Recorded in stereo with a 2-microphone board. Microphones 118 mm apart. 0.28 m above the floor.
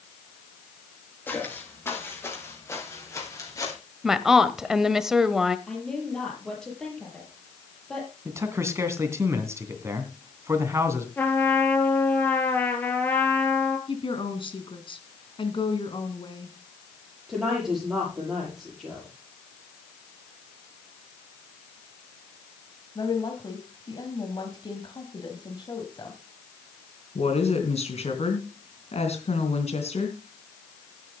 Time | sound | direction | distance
1.3 | footsteps | 15° left (ahead or behind) | 6 m
4.0 | a woman speaking | 5° right (ahead or behind) | 1.0 m
5.7 | a woman speaking | 5° left (ahead or behind) | 7 m
8.2 | a man speaking | 25° right (ahead or behind) | 2.5 m
11.2 | a trumpet | 15° left (ahead or behind) | 1.9 m
13.9 | a woman speaking | 45° left (ahead or behind) | 2.5 m
17.3 | a woman speaking | 5° right (ahead or behind) | 9 m
22.9 | a woman speaking | 40° left (ahead or behind) | 1.8 m
27.1 | a woman speaking | 65° left (ahead or behind) | 3.5 m